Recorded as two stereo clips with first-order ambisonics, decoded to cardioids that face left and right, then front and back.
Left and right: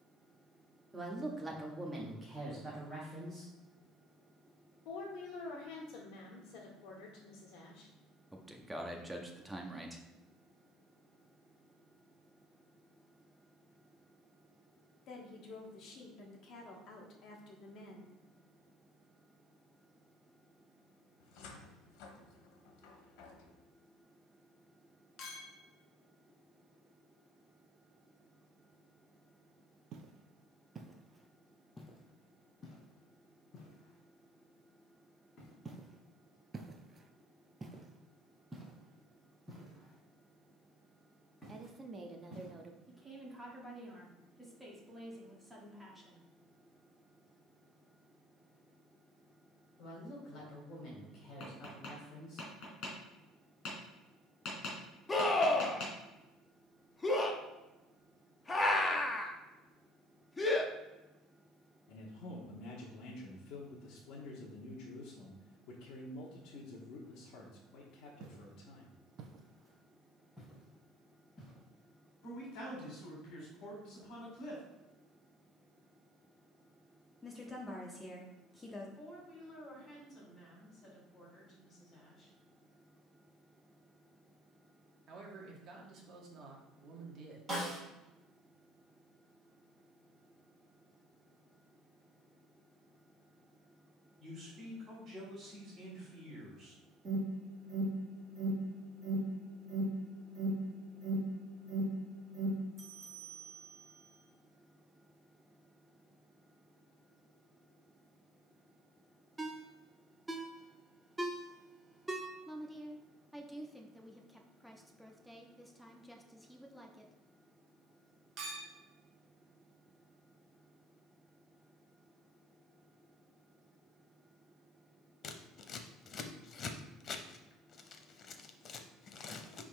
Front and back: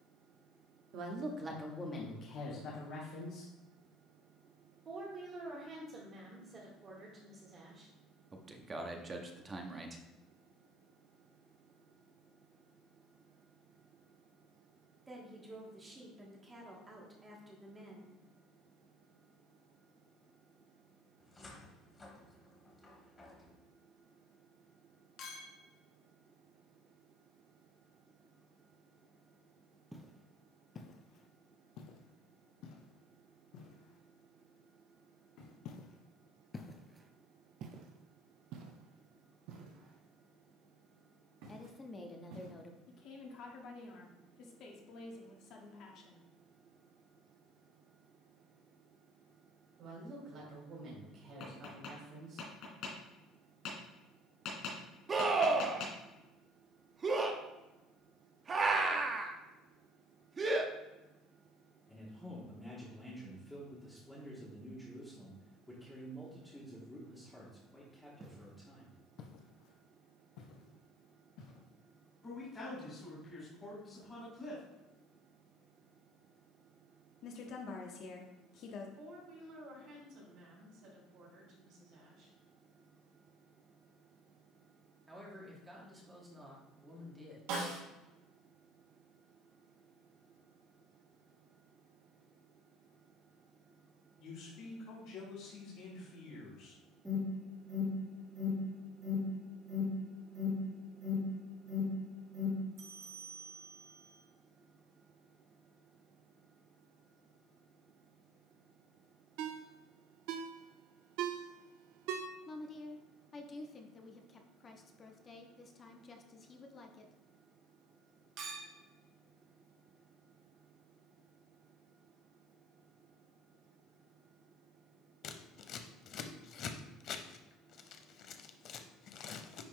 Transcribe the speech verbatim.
Do I look like a woman who cares about a reference? Board Wheeler or handsome, ma'am, said a porter to Missus Ashe. Oh, dear God, I judged the time right. Then he drove the sheep and the cattle out after the men. Edison made another note of... He came and caught her by the arm, his face blazing with sudden passion. Do I look like a woman who cares about reference? And at home, a magic lantern filled with the splendors of the New Jerusalem would carry multitudes of rootless hearts quite captive for a time. For we found his sword pierced corpse upon a cliff. Mister Dunbar is here. He goes... Board Wheeler or handsome, ma'am, said a porter to Missus Ashe. However, if God disposed not, the woman did. You speak of jealousies and fears. Mama dear, I do think that we have kept Christ's birthday this time just as he would like it.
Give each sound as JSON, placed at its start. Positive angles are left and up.
{"t": 0.9, "sound": "a woman speaking", "azimuth_deg": -170, "distance_m": 1.1}
{"t": 4.8, "sound": "a woman speaking", "azimuth_deg": 120, "distance_m": 1.5}
{"t": 8.3, "sound": "a man speaking", "azimuth_deg": -170, "distance_m": 0.6}
{"t": 15.1, "sound": "a woman speaking", "azimuth_deg": 110, "distance_m": 1.2}
{"t": 21.2, "sound": "a cupboard door", "azimuth_deg": 75, "distance_m": 1.0}
{"t": 25.2, "sound": "a clink", "azimuth_deg": 45, "distance_m": 1.0}
{"t": 29.9, "sound": "footsteps", "azimuth_deg": -100, "distance_m": 0.8}
{"t": 35.6, "sound": "footsteps", "azimuth_deg": -15, "distance_m": 0.9}
{"t": 41.5, "sound": "a woman speaking", "azimuth_deg": -50, "distance_m": 0.6}
{"t": 42.9, "sound": "a woman speaking", "azimuth_deg": -5, "distance_m": 1.2}
{"t": 49.8, "sound": "a woman speaking", "azimuth_deg": 135, "distance_m": 1.9}
{"t": 51.4, "sound": "tapping", "azimuth_deg": 45, "distance_m": 3.5}
{"t": 55.1, "sound": "a scream", "azimuth_deg": 145, "distance_m": 0.7}
{"t": 61.9, "sound": "a man speaking", "azimuth_deg": 85, "distance_m": 1.1}
{"t": 68.2, "sound": "footsteps", "azimuth_deg": -115, "distance_m": 1.3}
{"t": 72.2, "sound": "a man speaking", "azimuth_deg": 75, "distance_m": 2.0}
{"t": 77.2, "sound": "a woman speaking", "azimuth_deg": 20, "distance_m": 0.7}
{"t": 79.0, "sound": "a woman speaking", "azimuth_deg": 155, "distance_m": 2.5}
{"t": 85.1, "sound": "a man speaking", "azimuth_deg": -110, "distance_m": 1.3}
{"t": 87.5, "sound": "a snare drum", "azimuth_deg": -170, "distance_m": 3.5}
{"t": 94.2, "sound": "a man speaking", "azimuth_deg": -15, "distance_m": 2.0}
{"t": 97.0, "sound": "an alarm", "azimuth_deg": -110, "distance_m": 1.8}
{"t": 102.8, "sound": "a bell", "azimuth_deg": -155, "distance_m": 0.8}
{"t": 109.4, "sound": "a ringtone", "azimuth_deg": -175, "distance_m": 0.6}
{"t": 112.5, "sound": "a woman speaking", "azimuth_deg": 5, "distance_m": 0.6}
{"t": 118.4, "sound": "a clink", "azimuth_deg": -140, "distance_m": 1.3}
{"t": 125.2, "sound": "scissors", "azimuth_deg": 40, "distance_m": 0.5}